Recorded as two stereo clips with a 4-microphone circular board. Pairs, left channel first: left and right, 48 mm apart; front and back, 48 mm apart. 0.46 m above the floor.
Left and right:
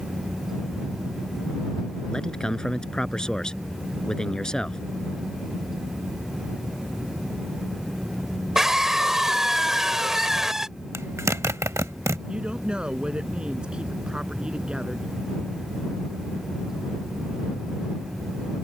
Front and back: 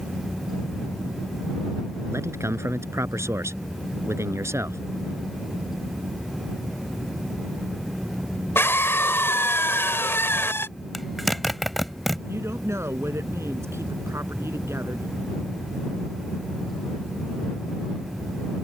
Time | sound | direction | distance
2.1 | a man speaking | 165° left | ?
8.6 | a scream | 10° right | ?
10.9 | a zipper | 85° right | ?
12.3 | a woman speaking | 160° right | ?